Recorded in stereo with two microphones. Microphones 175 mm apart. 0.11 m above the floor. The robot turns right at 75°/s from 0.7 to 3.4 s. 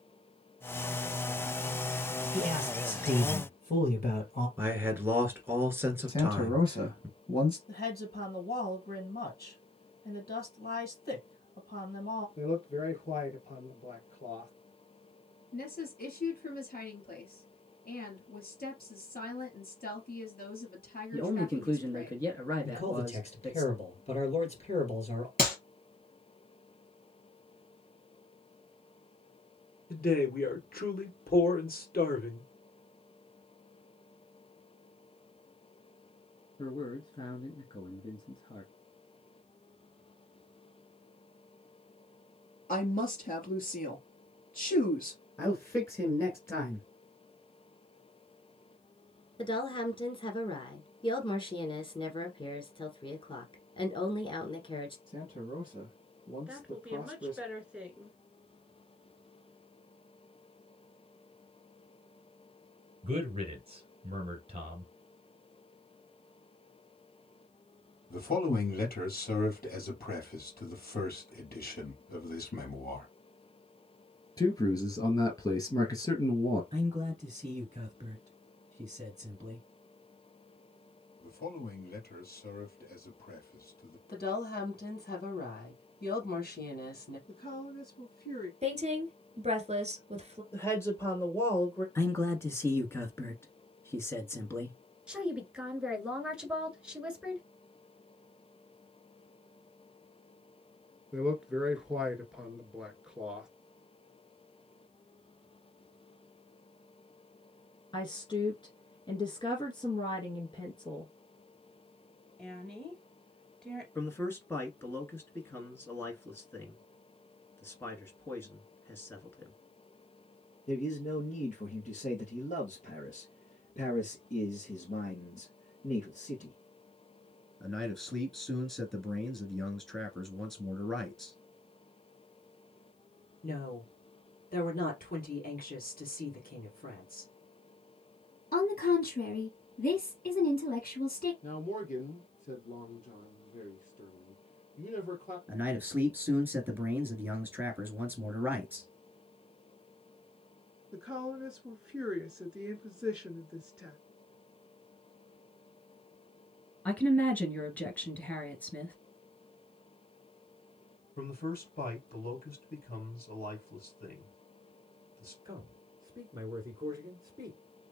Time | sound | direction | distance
2.3 | a man speaking | 5° right | 3 m
4.6 | a man speaking | 15° right (ahead or behind) | 1.3 m
6.1 | a man speaking | 30° left (ahead or behind) | 2.0 m
7.7 | a woman speaking | 60° left (ahead or behind) | 3 m
12.4 | a man speaking | 40° left (ahead or behind) | 2 m
15.5 | a woman speaking | 60° left (ahead or behind) | 3 m
21.1 | a man speaking | 15° left (ahead or behind) | 1.4 m
22.6 | a man speaking | 40° left (ahead or behind) | 2 m
25.4 | a clap | 55° left (ahead or behind) | 2.0 m
29.9 | a man speaking | 55° left (ahead or behind) | 2.5 m
36.6 | a man speaking | 25° left (ahead or behind) | 1.2 m
42.7 | a woman speaking | 50° left (ahead or behind) | 2.5 m
45.4 | a man speaking | 15° left (ahead or behind) | 1.6 m
49.4 | a woman speaking | 30° left (ahead or behind) | 1.4 m
55.1 | a man speaking | 35° left (ahead or behind) | 2.5 m
56.5 | a woman speaking | 5° right (ahead or behind) | 1.5 m
63.0 | a man speaking | 35° right (ahead or behind) | 1.4 m
68.1 | a man speaking | 55° left (ahead or behind) | 3 m
74.4 | a man speaking | 20° left (ahead or behind) | 1.7 m
76.7 | a man speaking | 25° right (ahead or behind) | 1.5 m
81.2 | a man speaking | 60° left (ahead or behind) | 3 m
84.1 | a woman speaking | 60° left (ahead or behind) | 3 m
87.3 | a woman speaking | 60° left (ahead or behind) | 2.5 m
88.6 | a woman speaking | 40° right (ahead or behind) | 1.3 m
90.5 | a woman speaking | 15° left (ahead or behind) | 1.9 m
92.0 | a man speaking | 15° left (ahead or behind) | 1.3 m
95.1 | a woman speaking | 5° right (ahead or behind) | 1.3 m
101.1 | a man speaking | 5° right (ahead or behind) | 1.2 m
107.9 | a woman speaking | 25° left (ahead or behind) | 1.3 m
112.4 | a woman speaking | 5° left (ahead or behind) | 2.0 m
114.0 | a man speaking | 15° left (ahead or behind) | 1.4 m
120.7 | a man speaking | 50° left (ahead or behind) | 1.8 m
127.6 | a man speaking | centre (ahead or behind) | 1.6 m
133.4 | a woman speaking | 55° left (ahead or behind) | 2.5 m
138.5 | a woman speaking | 55° left (ahead or behind) | 3 m
141.4 | a man speaking | 45° left (ahead or behind) | 1.6 m
145.5 | a man speaking | 10° right (ahead or behind) | 1.4 m
150.9 | a woman speaking | 5° right (ahead or behind) | 1.1 m
156.8 | a woman speaking | 10° left (ahead or behind) | 1.4 m
161.2 | a man speaking | 60° left (ahead or behind) | 3 m
165.4 | a man speaking | 20° right (ahead or behind) | 1.2 m